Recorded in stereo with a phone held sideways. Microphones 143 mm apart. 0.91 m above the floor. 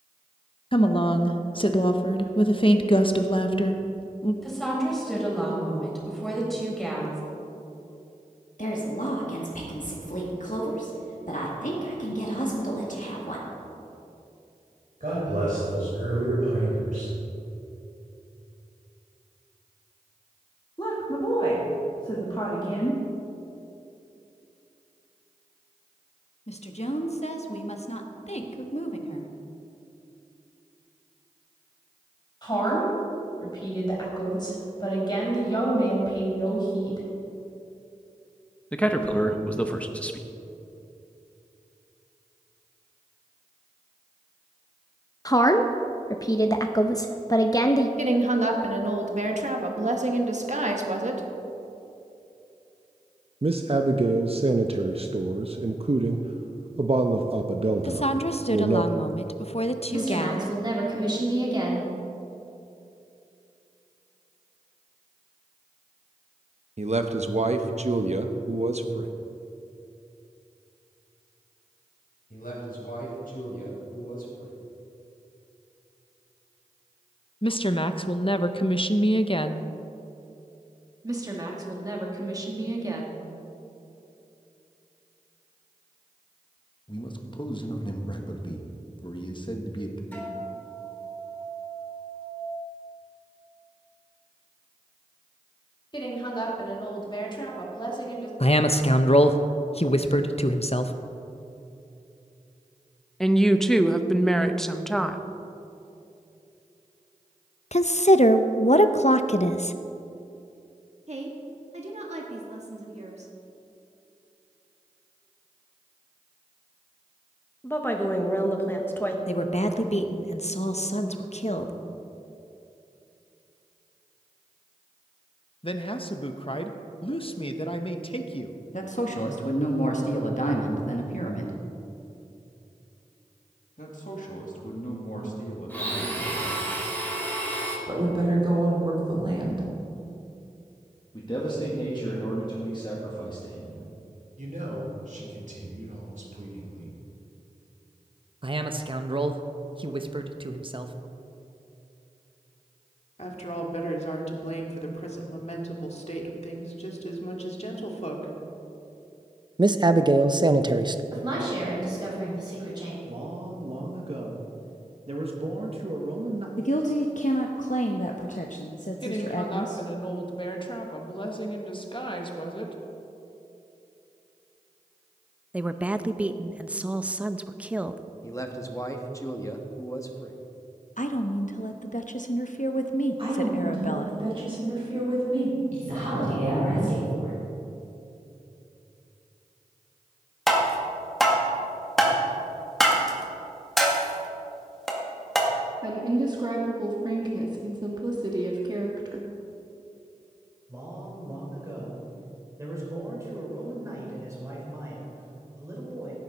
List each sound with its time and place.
0.7 s a woman speaking: 35° left (ahead or behind), 0.8 m
4.4 s a woman speaking: centre (ahead or behind), 4 m
8.6 s a woman speaking: 60° left (ahead or behind), 1.9 m
15.0 s a man speaking: 70° right (ahead or behind), 3.5 m
20.8 s a woman speaking: 30° left (ahead or behind), 1.6 m
26.5 s a woman speaking: 50° left (ahead or behind), 1.2 m
32.4 s a woman speaking: 30° left (ahead or behind), 4 m
38.7 s a man speaking: 10° left (ahead or behind), 0.9 m
45.2 s a woman speaking: 25° left (ahead or behind), 0.5 m
48.0 s a woman speaking: 55° right (ahead or behind), 1.4 m
53.4 s a man speaking: 45° right (ahead or behind), 0.6 m
57.8 s a woman speaking: 45° left (ahead or behind), 0.6 m
59.9 s a woman speaking: 30° right (ahead or behind), 2.5 m
66.8 s a man speaking: 50° right (ahead or behind), 0.8 m
72.3 s a man speaking: 80° left, 4.5 m
77.4 s a woman speaking: 40° left (ahead or behind), 0.6 m
81.0 s a woman speaking: 25° right (ahead or behind), 1.9 m
86.9 s a man speaking: 35° left (ahead or behind), 1.2 m
90.1 s a guitar: 10° left (ahead or behind), 3.5 m
95.9 s a woman speaking: 30° left (ahead or behind), 2.5 m
98.4 s a man speaking: 45° left (ahead or behind), 0.5 m
103.2 s a woman speaking: 5° left (ahead or behind), 0.7 m
107.7 s a woman speaking: 50° left (ahead or behind), 0.5 m
111.1 s a woman speaking: 50° right (ahead or behind), 1.6 m
117.6 s a woman speaking: 15° left (ahead or behind), 1.2 m
119.3 s a woman speaking: 50° left (ahead or behind), 0.8 m
125.6 s a man speaking: 40° left (ahead or behind), 0.8 m
128.7 s a man speaking: 60° left (ahead or behind), 1.4 m
133.8 s a man speaking: 65° left (ahead or behind), 2.0 m
135.7 s a blender: 15° left (ahead or behind), 2.5 m
137.9 s a woman speaking: 35° right (ahead or behind), 2 m
141.1 s a man speaking: 30° left (ahead or behind), 1.6 m
144.4 s a man speaking: 60° right (ahead or behind), 3 m
148.4 s a man speaking: 40° right (ahead or behind), 0.8 m
153.2 s a woman speaking: 50° left (ahead or behind), 1.7 m
159.6 s a man speaking: 30° right (ahead or behind), 0.5 m
161.1 s a woman speaking: 30° right (ahead or behind), 5 m
163.1 s a man speaking: 45° right (ahead or behind), 1.3 m
166.6 s a woman speaking: 60° left (ahead or behind), 0.7 m
169.0 s a woman speaking: 35° left (ahead or behind), 1.3 m
175.5 s a woman speaking: 10° right (ahead or behind), 0.5 m
178.2 s a man speaking: 20° left (ahead or behind), 1.1 m
181.0 s a woman speaking: 60° left (ahead or behind), 0.9 m
183.2 s a woman speaking: 35° right (ahead or behind), 5 m
185.7 s a woman speaking: 65° right (ahead or behind), 3.5 m
190.5 s tapping: centre (ahead or behind), 1.9 m
195.8 s a woman speaking: 30° right (ahead or behind), 1.2 m
200.7 s a man speaking: 20° right (ahead or behind), 4 m